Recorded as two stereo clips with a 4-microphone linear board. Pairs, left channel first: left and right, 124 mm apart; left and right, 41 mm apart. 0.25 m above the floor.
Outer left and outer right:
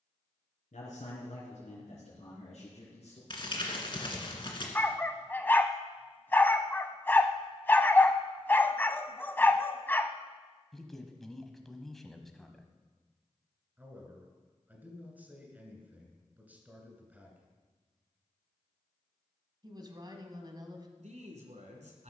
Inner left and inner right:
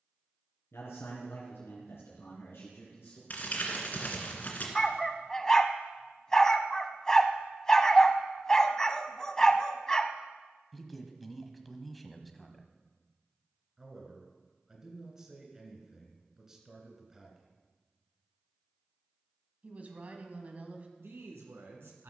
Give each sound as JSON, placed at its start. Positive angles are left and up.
{"t": 0.7, "sound": "a man speaking", "side_deg": 70, "distance_m": 3.5}
{"t": 3.3, "sound": "crumpling", "side_deg": 45, "distance_m": 2.0}
{"t": 4.8, "sound": "a dog barking", "side_deg": 15, "distance_m": 0.7}
{"t": 10.7, "sound": "a man speaking", "side_deg": 0, "distance_m": 1.2}
{"t": 13.8, "sound": "a man speaking", "side_deg": -15, "distance_m": 2.5}
{"t": 19.6, "sound": "a woman speaking", "side_deg": -35, "distance_m": 1.7}
{"t": 21.0, "sound": "a man speaking", "side_deg": -65, "distance_m": 2.5}